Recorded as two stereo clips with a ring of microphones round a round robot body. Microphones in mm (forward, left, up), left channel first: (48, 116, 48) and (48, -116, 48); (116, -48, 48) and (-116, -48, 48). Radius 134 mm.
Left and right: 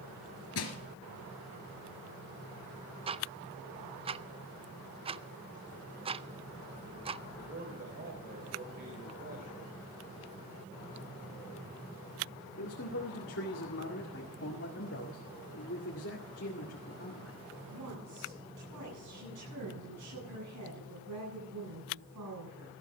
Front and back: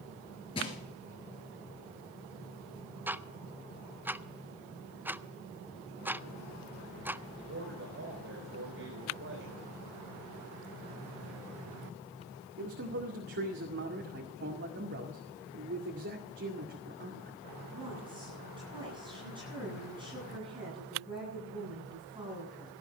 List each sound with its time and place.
0.6 s crushing: 70° left, 2.5 m
3.1 s ticking: 110° right, 0.6 m
7.4 s a man speaking: 145° right, 3.5 m
12.6 s a man speaking: 135° left, 1.9 m
17.7 s a woman speaking: 110° right, 9.5 m